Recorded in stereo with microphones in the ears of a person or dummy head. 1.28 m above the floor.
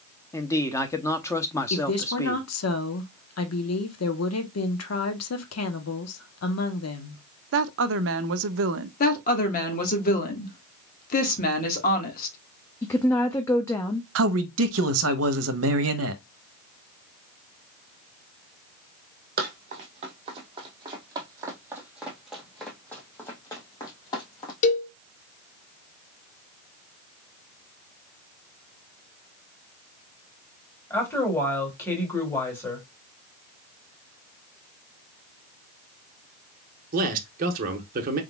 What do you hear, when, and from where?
0.3 s a man speaking: 10° left (ahead or behind), 0.7 m
1.7 s a woman speaking: 75° left (ahead or behind), 1.0 m
7.5 s a woman speaking: 75° right (ahead or behind), 0.5 m
9.0 s a woman speaking: 55° left (ahead or behind), 1.4 m
12.8 s a woman speaking: 10° left (ahead or behind), 0.6 m
14.2 s a man speaking: 80° right, 0.9 m
19.4 s running footsteps: 45° right (ahead or behind), 2 m; by 24.5 s 30° left (ahead or behind), 2.5 m
24.6 s a cowbell: 45° left (ahead or behind), 0.8 m
30.9 s a woman speaking: 20° left (ahead or behind), 2.5 m
36.9 s a man speaking: 45° right (ahead or behind), 1.1 m